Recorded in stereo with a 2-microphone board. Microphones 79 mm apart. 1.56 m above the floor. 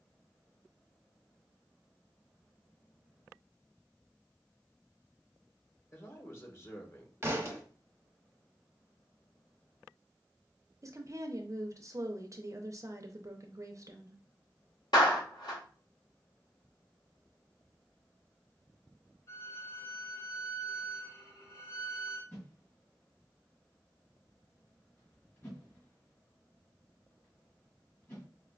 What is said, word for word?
As I was observing... His companion moved slowly to the other side of the broken gravestone.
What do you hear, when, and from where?
5.9 s a man speaking: 35° left (ahead or behind), 1.1 m
7.2 s a thud: 30° right (ahead or behind), 1.1 m
10.8 s a woman speaking: 40° right (ahead or behind), 0.6 m
14.9 s a clap: 65° left (ahead or behind), 1.5 m
19.3 s a violin: 35° left (ahead or behind), 1.5 m
22.3 s a whoosh: 35° left (ahead or behind), 1.9 m